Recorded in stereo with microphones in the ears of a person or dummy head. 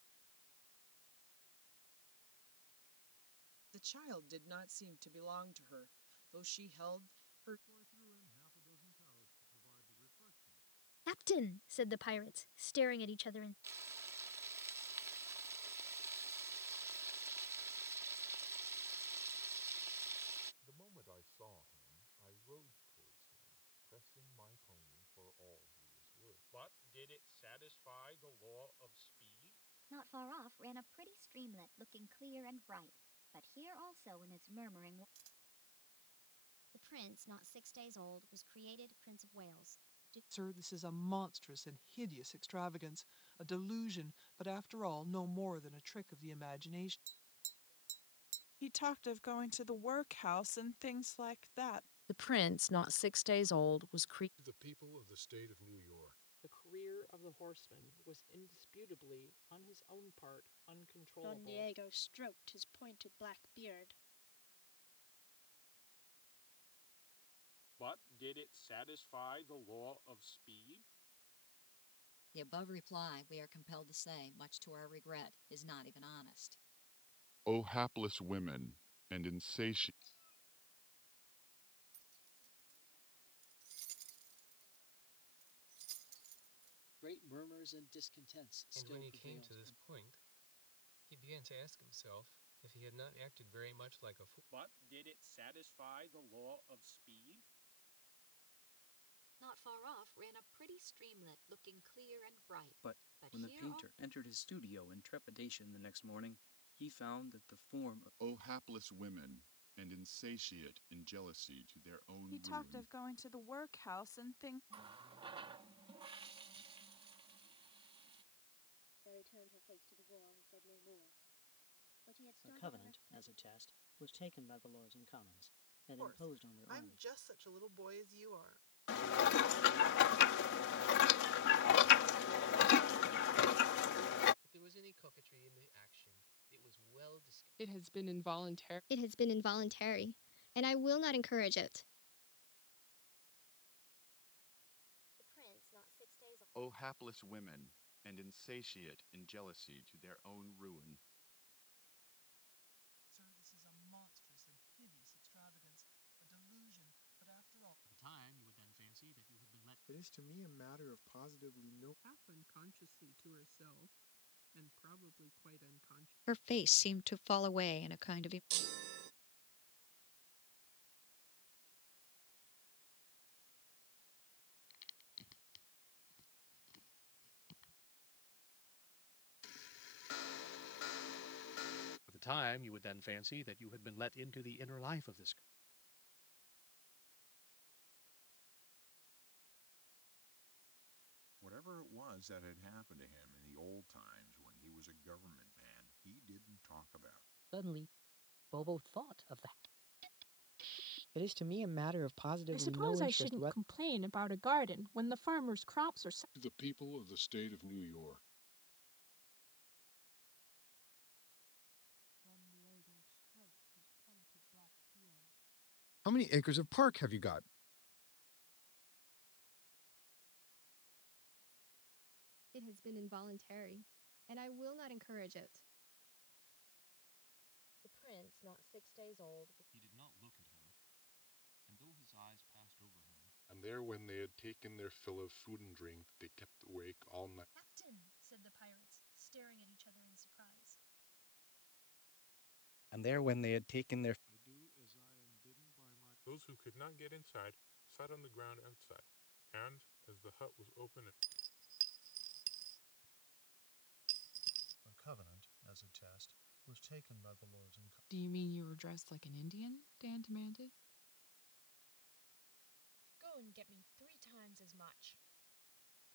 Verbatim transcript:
The child did not seem to belong to her, though she held her. So I threw in half a dozen cows to provide the refreshment. Captain, said the pirates, staring at each other in. The moment I saw him, I rode towards him, pressing my pony for all he was worth. But did it satisfy the law of speed? Not far off ran a pretty streamlet looking clear and bright, but here also in its murmuring. The prince, not six days old, was created Prince of Wales. Sir, this is a monstrous and hideous extravagance, a delusion, but after all, no more than a trick of the imagination. He talked of going to the workhouse and things like that. The prince, not six days old, was created. The people of the state of New York. The career of the horseman was indisputably, on his own part, uncontrollable. Don Diego stroked his pointed black beard. But did it satisfy the law of speed? The above reply, we are compelled to say, much to our regret, is not even honest. O hapless women, and insatiate. Great murmurs and discontents and still when he came to this point, he began to ask himself if he had not acted very much like a fool. But did it satisfy the law of speed? Not far off ran a pretty streamlet looking clear and bright. But, but when the painter all... entered his studio in trepidation the next morning, he found that the form of... O hapless women, and insatiate in jealousy to their own He ruin. Talked of going to the workhouse and things... Mary turned her face to the wall and said no more. But he had the Covenant, as a test, was taken by the Lords and Commons, and imposed on their I'm armies. I'm just such a little boy as you are. If there was any coquetry in the action, it was well discussed. It has been involuntary. It has been involuntary, and I will not encourage it. The prince, not six days old. O hapless women, and insatiate in jealousy to their own ruin. Sir, this is a monstrous and hideous extravagance, a delusion, but after all... At the time, you would then fancy that you had been let... It is to me a matter of positively no... Half unconsciously to herself, and probably quite unconscious. Her face seemed to fall away in a kind of... time, you would then fancy that you had been let into the inner life of this. Whatever it was that had happened to him in the old times when he was a government man, he didn't talk about. Suddenly, Bobo thought of that. It is to me a matter of positive. I suppose no I shouldn't what... complain about a garden when the farmer's crops are... The people of the state of New York. How many acres of park have you got? It has been involuntary, and I will not encourage it. The prince, not six days old... He did not look at her, and though his eyes passed over him... And there, when they had taken their fill of food and drink, they kept awake all night. Captain, said the pirates, staring at each other in surprise. And there, when they had taken their... I do as I am bidden by my... Those who could not get inside sat on the ground outside, and, as the hut was open... It... The Covenant, as a test, was taken by the Lords and Commons. Do you mean you were dressed like an Indian? Dan demanded. Go and get me three times as much.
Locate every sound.
3.7 s a woman speaking: 85° right
7.7 s a man speaking: 70° right (ahead or behind)
11.1 s a woman speaking: 55° left (ahead or behind)
13.6 s frying: 15° right (ahead or behind)
20.6 s a man speaking: 5° right (ahead or behind)
26.5 s a man speaking: 10° left (ahead or behind)
29.9 s a woman speaking: 15° right (ahead or behind)
35.1 s a camera shutter: 65° right (ahead or behind)
36.7 s a woman speaking: 80° right
40.3 s a woman speaking: centre (ahead or behind)
47.1 s tapping: 40° right (ahead or behind)
48.6 s a woman speaking: 40° left (ahead or behind)
52.1 s a woman speaking: 65° left (ahead or behind)
54.4 s a man speaking: 80° right
56.4 s a woman speaking: 45° left (ahead or behind)
61.2 s a woman speaking: 55° left (ahead or behind)
67.8 s a man speaking: 25° left (ahead or behind)
72.3 s a woman speaking: 60° left (ahead or behind)
77.5 s a man speaking: 5° right (ahead or behind)
80.0 s a cat meowing: 60° left (ahead or behind)
81.9 s keys jangling: 60° right (ahead or behind)
87.0 s a man speaking: 55° left (ahead or behind)
88.8 s a man speaking: 75° right (ahead or behind)
94.5 s a man speaking: 45° right (ahead or behind)
99.4 s a woman speaking: 80° right
102.8 s a man speaking: 75° left (ahead or behind)
108.2 s a man speaking: 75° right (ahead or behind)
112.3 s a woman speaking: 20° left (ahead or behind)
114.7 s a running tap: 25° right (ahead or behind)
119.0 s a woman speaking: 50° left (ahead or behind)
122.4 s a man speaking: 40° left (ahead or behind)
126.0 s a woman speaking: 75° right (ahead or behind)
128.9 s dishes clattering: 60° left (ahead or behind)
134.4 s a man speaking: 55° right (ahead or behind)
137.6 s a woman speaking: 5° left (ahead or behind)
138.9 s a woman speaking: 55° left (ahead or behind)
145.2 s a woman speaking: 20° left (ahead or behind)
146.6 s a man speaking: 5° left (ahead or behind)
153.1 s a woman speaking: 85° right
157.8 s a man speaking: 85° right
159.9 s a man speaking: 65° left (ahead or behind)
162.0 s a woman speaking: 45° right (ahead or behind)
166.3 s a woman speaking: 35° left (ahead or behind)
168.5 s a chime: 65° right (ahead or behind)
174.7 s a crack: 50° left (ahead or behind)
179.4 s a chime: 65° left (ahead or behind)
182.1 s a man speaking: 15° left (ahead or behind)
191.4 s a man speaking: 65° right (ahead or behind)
197.5 s a man speaking: 20° right (ahead or behind)
199.6 s a hiss: 55° right (ahead or behind)
201.2 s a man speaking: 30° right (ahead or behind)
202.5 s a woman speaking: 20° right (ahead or behind)
206.3 s a man speaking: 35° left (ahead or behind)
212.2 s a woman speaking: 35° right (ahead or behind)
216.1 s a man speaking: 55° left (ahead or behind)
222.5 s a woman speaking: 45° right (ahead or behind)
227.8 s a woman speaking: 30° left (ahead or behind)
229.7 s a man speaking: 45° right (ahead or behind)
233.5 s a man speaking: 5° left (ahead or behind)
237.6 s a woman speaking: 70° right (ahead or behind)
242.9 s a man speaking: 55° left (ahead or behind)
244.3 s a man speaking: 5° right (ahead or behind)
246.3 s a man speaking: 50° left (ahead or behind)
251.2 s a dropped coin: 60° right (ahead or behind)
254.8 s a man speaking: 55° right (ahead or behind)
258.1 s a woman speaking: 80° left
263.2 s a woman speaking: 60° right (ahead or behind)